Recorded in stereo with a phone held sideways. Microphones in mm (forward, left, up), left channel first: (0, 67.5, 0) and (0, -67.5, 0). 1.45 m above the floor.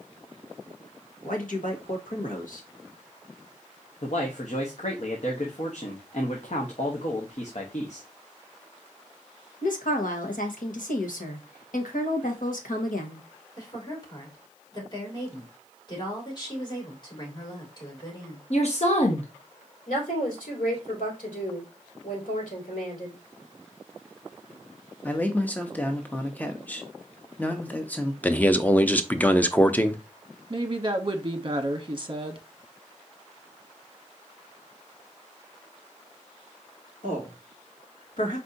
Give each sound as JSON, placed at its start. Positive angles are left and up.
{"t": 1.2, "sound": "a man speaking", "side_deg": 80, "distance_m": 1.4}
{"t": 4.0, "sound": "a man speaking", "side_deg": 60, "distance_m": 1.0}
{"t": 9.6, "sound": "a woman speaking", "side_deg": 80, "distance_m": 1.4}
{"t": 13.6, "sound": "a woman speaking", "side_deg": 35, "distance_m": 3.0}
{"t": 18.5, "sound": "a woman speaking", "side_deg": 55, "distance_m": 1.0}
{"t": 19.9, "sound": "a woman speaking", "side_deg": 80, "distance_m": 2.5}
{"t": 25.0, "sound": "a man speaking", "side_deg": 15, "distance_m": 0.7}
{"t": 28.2, "sound": "a man speaking", "side_deg": 10, "distance_m": 0.6}
{"t": 30.5, "sound": "a woman speaking", "side_deg": -35, "distance_m": 0.9}
{"t": 37.0, "sound": "a woman speaking", "side_deg": 75, "distance_m": 3.0}